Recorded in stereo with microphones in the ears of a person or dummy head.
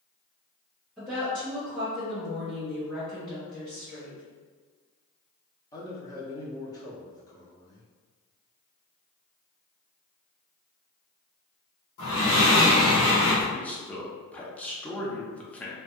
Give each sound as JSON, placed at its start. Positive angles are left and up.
{"t": 1.0, "sound": "a woman speaking", "side_deg": 0, "distance_m": 1.1}
{"t": 5.7, "sound": "a man speaking", "side_deg": 20, "distance_m": 0.6}
{"t": 12.0, "sound": "breathing", "side_deg": 70, "distance_m": 1.2}
{"t": 13.5, "sound": "a man speaking", "side_deg": 15, "distance_m": 0.6}